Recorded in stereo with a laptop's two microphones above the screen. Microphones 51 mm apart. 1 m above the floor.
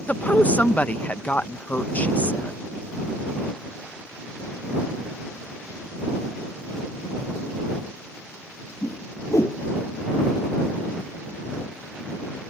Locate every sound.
0.1 s a woman speaking: 30° left (ahead or behind)
8.8 s a whoosh: 70° left (ahead or behind)